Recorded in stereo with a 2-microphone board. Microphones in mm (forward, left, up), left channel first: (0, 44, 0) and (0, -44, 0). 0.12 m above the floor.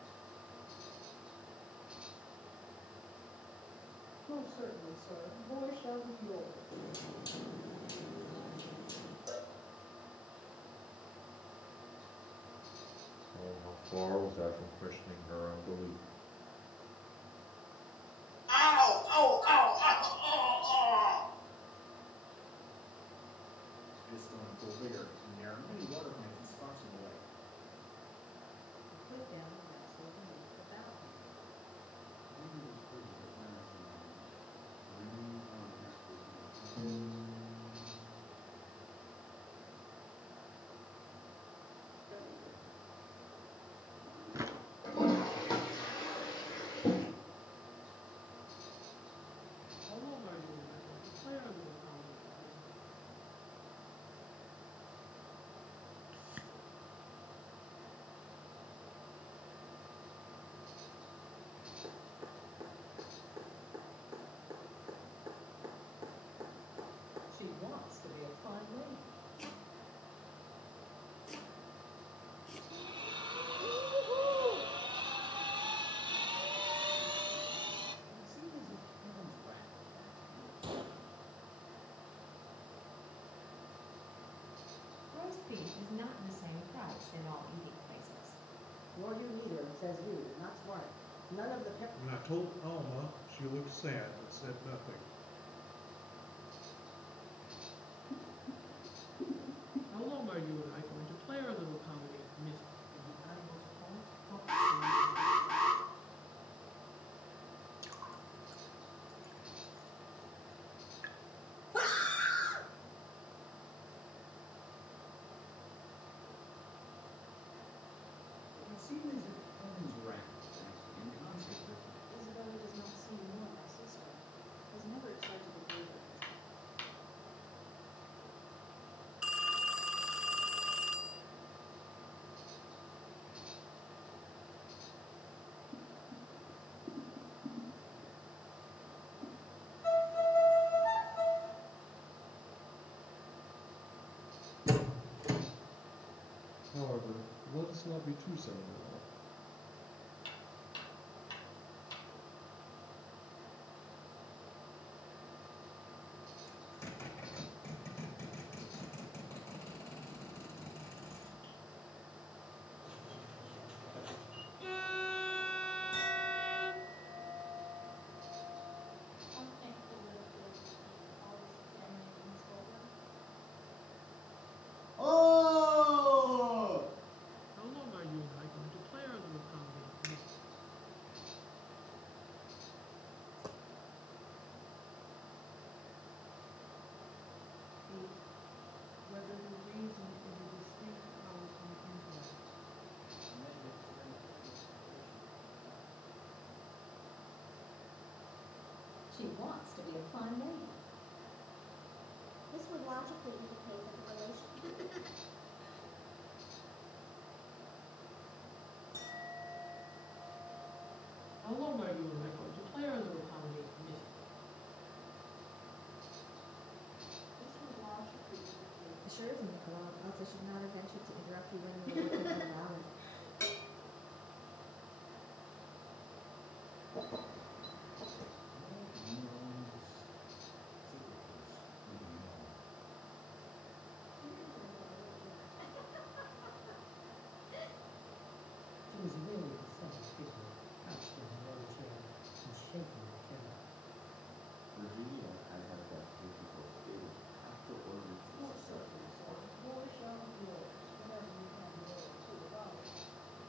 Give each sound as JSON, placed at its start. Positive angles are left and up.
{"t": 4.3, "sound": "a woman speaking", "side_deg": 55, "distance_m": 6.5}
{"t": 6.7, "sound": "knocking", "side_deg": 55, "distance_m": 2.0}
{"t": 9.3, "sound": "a cowbell", "side_deg": -45, "distance_m": 2.5}
{"t": 13.3, "sound": "a man speaking", "side_deg": 45, "distance_m": 1.6}
{"t": 18.5, "sound": "a shout", "side_deg": 75, "distance_m": 6.0}
{"t": 24.1, "sound": "a man speaking", "side_deg": 25, "distance_m": 5.0}
{"t": 28.9, "sound": "a woman speaking", "side_deg": 45, "distance_m": 1.9}
{"t": 32.3, "sound": "a man speaking", "side_deg": 20, "distance_m": 4.0}
{"t": 36.8, "sound": "a piano", "side_deg": -10, "distance_m": 3.5}
{"t": 42.1, "sound": "a drawer", "side_deg": -40, "distance_m": 0.9}
{"t": 44.8, "sound": "a toilet flushing", "side_deg": 60, "distance_m": 5.0}
{"t": 49.9, "sound": "a woman speaking", "side_deg": 50, "distance_m": 3.0}
{"t": 56.1, "sound": "a whoosh", "side_deg": -20, "distance_m": 0.6}
{"t": 61.8, "sound": "dripping", "side_deg": -45, "distance_m": 2.5}
{"t": 67.3, "sound": "a woman speaking", "side_deg": -40, "distance_m": 3.0}
{"t": 69.4, "sound": "chopping", "side_deg": 5, "distance_m": 1.7}
{"t": 72.7, "sound": "a splash", "side_deg": -70, "distance_m": 0.8}
{"t": 78.0, "sound": "a man speaking", "side_deg": -50, "distance_m": 2.5}
{"t": 80.6, "sound": "a gunshot", "side_deg": -75, "distance_m": 0.7}
{"t": 85.1, "sound": "a woman speaking", "side_deg": -35, "distance_m": 3.0}
{"t": 89.0, "sound": "a man speaking", "side_deg": 50, "distance_m": 2.5}
{"t": 92.0, "sound": "a man speaking", "side_deg": 35, "distance_m": 1.8}
{"t": 98.1, "sound": "boiling", "side_deg": 70, "distance_m": 4.5}
{"t": 99.9, "sound": "a woman speaking", "side_deg": 5, "distance_m": 2.0}
{"t": 102.9, "sound": "a man speaking", "side_deg": 25, "distance_m": 3.5}
{"t": 104.5, "sound": "an alarm", "side_deg": 10, "distance_m": 3.0}
{"t": 107.8, "sound": "a splash", "side_deg": -35, "distance_m": 1.2}
{"t": 111.7, "sound": "a scream", "side_deg": 20, "distance_m": 3.5}
{"t": 118.6, "sound": "a man speaking", "side_deg": 30, "distance_m": 6.5}
{"t": 122.1, "sound": "a woman speaking", "side_deg": 55, "distance_m": 3.5}
{"t": 125.2, "sound": "footsteps", "side_deg": 20, "distance_m": 5.0}
{"t": 129.2, "sound": "a phone ringing", "side_deg": -10, "distance_m": 0.7}
{"t": 135.7, "sound": "boiling", "side_deg": -50, "distance_m": 2.5}
{"t": 139.8, "sound": "a violin", "side_deg": 25, "distance_m": 5.5}
{"t": 144.7, "sound": "a door slam", "side_deg": -40, "distance_m": 1.7}
{"t": 146.7, "sound": "a man speaking", "side_deg": 45, "distance_m": 1.5}
{"t": 150.2, "sound": "footsteps", "side_deg": 70, "distance_m": 4.0}
{"t": 156.5, "sound": "a zipper", "side_deg": 30, "distance_m": 6.0}
{"t": 162.8, "sound": "a squeak", "side_deg": -10, "distance_m": 1.6}
{"t": 164.6, "sound": "a violin", "side_deg": 10, "distance_m": 0.6}
{"t": 165.9, "sound": "a clink", "side_deg": 80, "distance_m": 4.5}
{"t": 169.3, "sound": "a woman speaking", "side_deg": 65, "distance_m": 4.5}
{"t": 175.0, "sound": "a shout", "side_deg": 0, "distance_m": 4.0}
{"t": 177.6, "sound": "a woman speaking", "side_deg": -10, "distance_m": 1.1}
{"t": 180.0, "sound": "a finger snap", "side_deg": -35, "distance_m": 1.8}
{"t": 183.4, "sound": "a dropped coin", "side_deg": -50, "distance_m": 1.2}
{"t": 187.9, "sound": "a woman speaking", "side_deg": -20, "distance_m": 1.5}
{"t": 193.3, "sound": "a man speaking", "side_deg": 30, "distance_m": 4.0}
{"t": 199.1, "sound": "a woman speaking", "side_deg": 70, "distance_m": 4.0}
{"t": 202.5, "sound": "a woman speaking", "side_deg": -40, "distance_m": 3.0}
{"t": 204.5, "sound": "laughter", "side_deg": 5, "distance_m": 1.5}
{"t": 208.9, "sound": "a clink", "side_deg": -40, "distance_m": 2.5}
{"t": 211.4, "sound": "a woman speaking", "side_deg": 5, "distance_m": 5.0}
{"t": 217.4, "sound": "a woman speaking", "side_deg": 5, "distance_m": 5.0}
{"t": 219.1, "sound": "a woman speaking", "side_deg": -55, "distance_m": 1.9}
{"t": 221.9, "sound": "laughter", "side_deg": 30, "distance_m": 3.0}
{"t": 223.4, "sound": "a bell", "side_deg": 35, "distance_m": 2.5}
{"t": 226.9, "sound": "keys jangling", "side_deg": 50, "distance_m": 4.0}
{"t": 228.6, "sound": "a man speaking", "side_deg": 50, "distance_m": 2.5}
{"t": 234.2, "sound": "a woman speaking", "side_deg": 65, "distance_m": 5.5}
{"t": 235.6, "sound": "a giggle", "side_deg": 60, "distance_m": 6.0}
{"t": 238.9, "sound": "a man speaking", "side_deg": 40, "distance_m": 3.0}
{"t": 244.8, "sound": "a man speaking", "side_deg": -55, "distance_m": 3.5}
{"t": 248.3, "sound": "a woman speaking", "side_deg": 70, "distance_m": 5.5}